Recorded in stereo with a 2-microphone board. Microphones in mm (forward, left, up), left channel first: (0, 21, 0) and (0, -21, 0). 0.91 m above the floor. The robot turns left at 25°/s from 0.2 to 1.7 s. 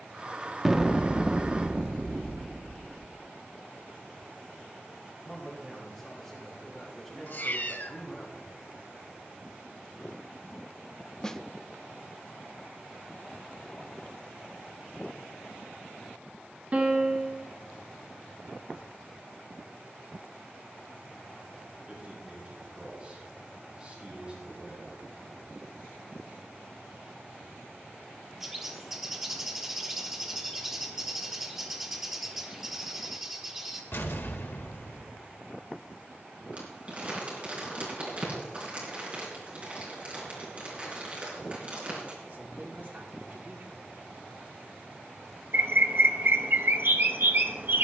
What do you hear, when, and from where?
0.7 s an explosion: 10° right (ahead or behind), 0.8 m; by 3.1 s 35° right (ahead or behind), 0.8 m
5.2 s a man speaking: 5° left (ahead or behind), 6 m
7.3 s a cat meowing: 50° left (ahead or behind), 1.2 m
11.2 s a snare drum: 15° left (ahead or behind), 0.6 m
16.7 s a piano: 35° right (ahead or behind), 1.4 m
21.9 s a man speaking: 30° right (ahead or behind), 7 m
28.4 s a bird: 10° right (ahead or behind), 1.6 m
33.9 s an explosion: 70° left (ahead or behind), 1.6 m
36.5 s crumpling: 35° right (ahead or behind), 5 m
42.3 s a woman speaking: 60° right (ahead or behind), 2.5 m
45.5 s a bird: 55° right (ahead or behind), 1.0 m